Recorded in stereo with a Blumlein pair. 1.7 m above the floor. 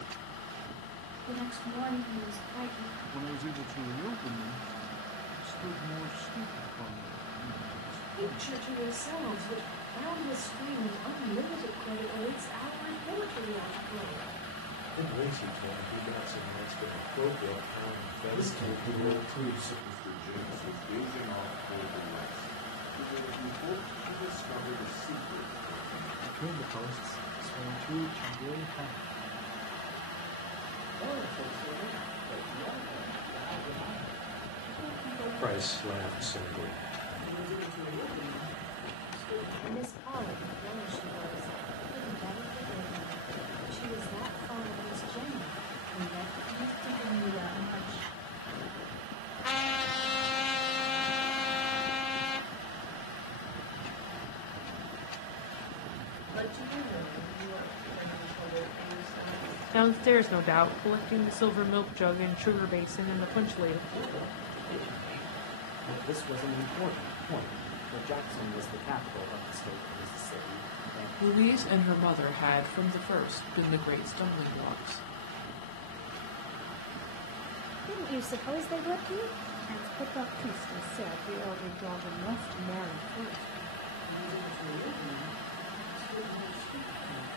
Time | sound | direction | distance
1.3 | a woman speaking | 40° right | 3.5 m
3.1 | a man speaking | 10° right | 1.0 m
8.2 | a woman speaking | 30° right | 3.5 m
15.0 | a man speaking | 60° left | 1.8 m
18.3 | a man speaking | 50° right | 3 m
19.8 | a man speaking | 55° left | 1.7 m
26.2 | a man speaking | 10° right | 1.3 m
30.9 | a man speaking | 35° right | 3.5 m
35.4 | a man speaking | 15° left | 1.9 m
37.2 | a man speaking | 65° left | 1.9 m
39.6 | a woman speaking | 5° left | 2 m
46.4 | a woman speaking | 50° right | 4 m
49.4 | a trumpet | 25° left | 1.5 m
56.3 | a woman speaking | 65° right | 4 m
59.7 | a woman speaking | 60° left | 0.6 m
63.9 | a man speaking | 40° right | 4.5 m
66.0 | a man speaking | 45° left | 1.3 m
71.2 | a woman speaking | 70° left | 0.6 m
77.9 | a woman speaking | 5° right | 0.9 m
80.0 | a woman speaking | 15° right | 1.1 m
84.0 | a man speaking | 70° left | 2.0 m